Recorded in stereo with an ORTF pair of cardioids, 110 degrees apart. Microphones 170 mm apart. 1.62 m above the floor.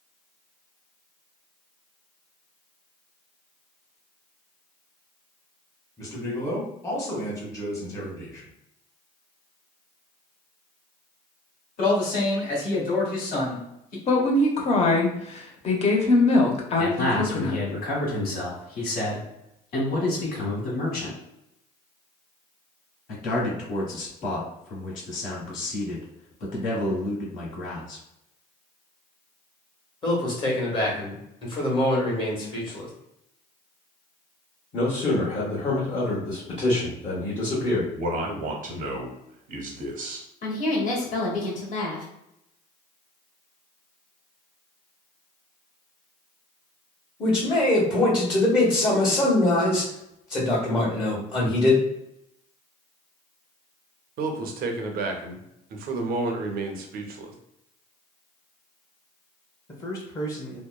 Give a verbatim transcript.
Mister Bigelow also answered Joe's interrogation. But all the same, as he adored his son, he... But when he cried, they gave him milk out of the coconut. At last, when he had recovered himself, he said, "And what has become of the merchant?" I darted towards the spot from which the sound proceeded, but the devil eluded my grasp. Philip was taken aback and, and for the moment remained speechless. No sooner had the hermit uttered this petition than he disappeared. What I want to know is this. On hearing this, Philip began to laugh. Which may have pointed to the midsummer sunrise, said Doctor Martineau, unheeded. Philip was taken aback and, and for the moment remained speechless. The first person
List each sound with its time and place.
6.0 s a man speaking: 20° left, 1.2 m
11.8 s a man speaking: 65° left, 1.5 m
14.1 s a woman speaking: 40° left, 0.8 m
16.8 s a man speaking: 70° left, 1.3 m
23.1 s a man speaking: 60° left, 1.5 m
30.0 s a man speaking: 35° left, 1.3 m
34.7 s a man speaking: 40° left, 1.0 m
38.0 s a man speaking: 55° right, 0.7 m
40.4 s a woman speaking: 55° left, 1.4 m
47.2 s a man speaking: 35° left, 1.1 m
54.2 s a man speaking: 70° right, 0.6 m
59.7 s a man speaking: 20° left, 0.9 m